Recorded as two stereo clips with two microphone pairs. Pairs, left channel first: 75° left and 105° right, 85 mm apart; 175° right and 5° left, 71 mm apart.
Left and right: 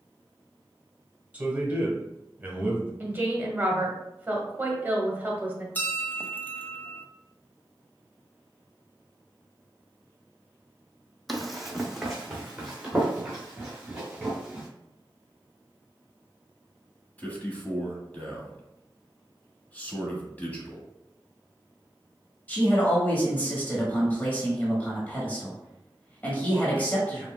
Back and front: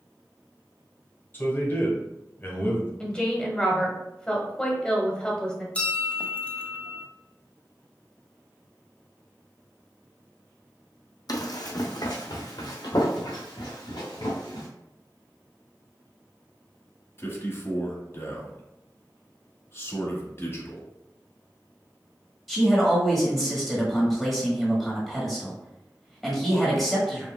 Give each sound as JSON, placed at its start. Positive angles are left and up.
{"t": 1.3, "sound": "a man speaking", "azimuth_deg": -160, "distance_m": 1.1}
{"t": 3.0, "sound": "a woman speaking", "azimuth_deg": -115, "distance_m": 1.0}
{"t": 5.8, "sound": "a bell", "azimuth_deg": 120, "distance_m": 0.5}
{"t": 11.3, "sound": "running footsteps", "azimuth_deg": 165, "distance_m": 0.6}
{"t": 17.2, "sound": "a man speaking", "azimuth_deg": 140, "distance_m": 1.3}
{"t": 22.5, "sound": "a man speaking", "azimuth_deg": 90, "distance_m": 1.2}